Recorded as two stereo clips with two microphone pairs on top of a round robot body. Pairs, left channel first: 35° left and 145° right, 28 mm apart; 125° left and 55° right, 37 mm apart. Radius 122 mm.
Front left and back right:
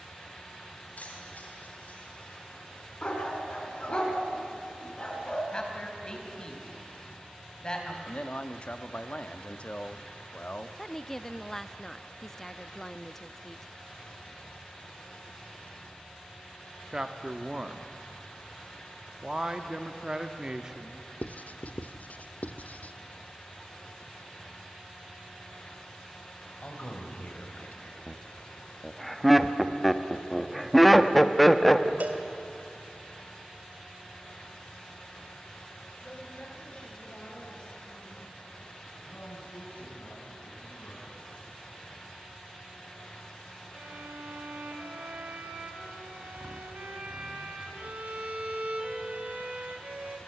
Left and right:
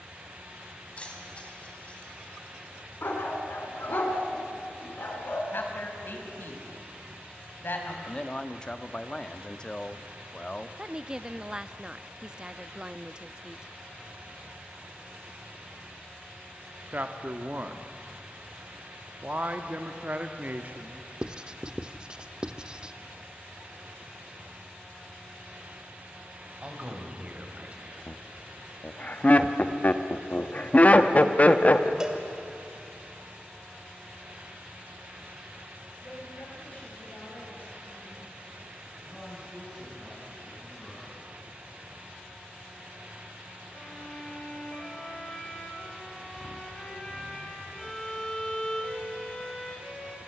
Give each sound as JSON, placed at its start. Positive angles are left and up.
{"t": 1.0, "sound": "keys jangling", "azimuth_deg": 65, "distance_m": 3.5}
{"t": 3.0, "sound": "a dog barking", "azimuth_deg": 90, "distance_m": 3.0}
{"t": 5.5, "sound": "a man speaking", "azimuth_deg": 95, "distance_m": 4.0}
{"t": 8.1, "sound": "a man speaking", "azimuth_deg": 60, "distance_m": 1.3}
{"t": 10.8, "sound": "a woman speaking", "azimuth_deg": -35, "distance_m": 0.7}
{"t": 16.9, "sound": "a man speaking", "azimuth_deg": -85, "distance_m": 1.2}
{"t": 21.2, "sound": "writing", "azimuth_deg": 5, "distance_m": 0.6}
{"t": 26.6, "sound": "a man speaking", "azimuth_deg": -5, "distance_m": 4.0}
{"t": 28.1, "sound": "laughter", "azimuth_deg": 125, "distance_m": 1.4}
{"t": 32.0, "sound": "a cowbell", "azimuth_deg": -130, "distance_m": 2.0}
{"t": 36.0, "sound": "a woman speaking", "azimuth_deg": 85, "distance_m": 3.5}
{"t": 39.0, "sound": "a man speaking", "azimuth_deg": 35, "distance_m": 5.5}
{"t": 43.7, "sound": "a violin", "azimuth_deg": -165, "distance_m": 2.5}